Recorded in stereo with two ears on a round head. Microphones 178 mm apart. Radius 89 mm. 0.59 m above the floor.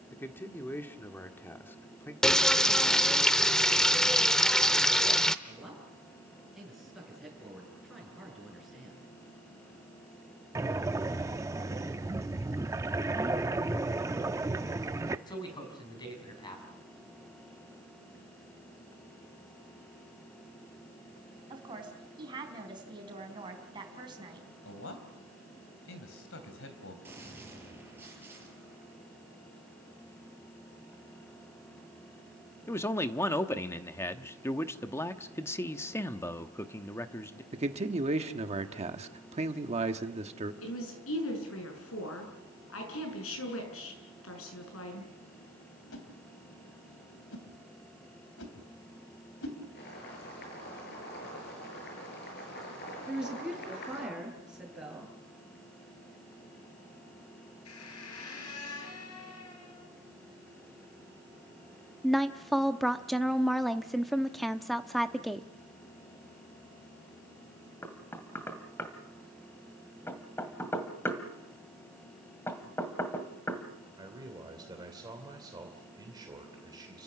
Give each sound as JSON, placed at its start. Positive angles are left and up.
{"t": 0.1, "sound": "a man speaking", "side_deg": 10, "distance_m": 1.6}
{"t": 2.2, "sound": "frying", "side_deg": 0, "distance_m": 0.6}
{"t": 5.5, "sound": "a man speaking", "side_deg": 0, "distance_m": 6.5}
{"t": 10.6, "sound": "breathing", "side_deg": -15, "distance_m": 0.6}
{"t": 15.3, "sound": "a man speaking", "side_deg": 20, "distance_m": 6.0}
{"t": 21.5, "sound": "a woman speaking", "side_deg": -20, "distance_m": 4.0}
{"t": 24.6, "sound": "a man speaking", "side_deg": 70, "distance_m": 3.0}
{"t": 27.1, "sound": "a gunshot", "side_deg": -10, "distance_m": 5.5}
{"t": 32.7, "sound": "a man speaking", "side_deg": 15, "distance_m": 0.9}
{"t": 37.5, "sound": "a man speaking", "side_deg": -30, "distance_m": 1.4}
{"t": 40.6, "sound": "a woman speaking", "side_deg": 70, "distance_m": 6.5}
{"t": 45.9, "sound": "a whoosh", "side_deg": 70, "distance_m": 3.0}
{"t": 49.8, "sound": "boiling", "side_deg": 55, "distance_m": 8.5}
{"t": 53.1, "sound": "a woman speaking", "side_deg": -5, "distance_m": 7.5}
{"t": 57.6, "sound": "a squeak", "side_deg": 75, "distance_m": 6.0}
{"t": 62.0, "sound": "a woman speaking", "side_deg": 0, "distance_m": 0.7}
{"t": 67.8, "sound": "knocking", "side_deg": 10, "distance_m": 2.0}
{"t": 74.0, "sound": "a man speaking", "side_deg": -20, "distance_m": 2.5}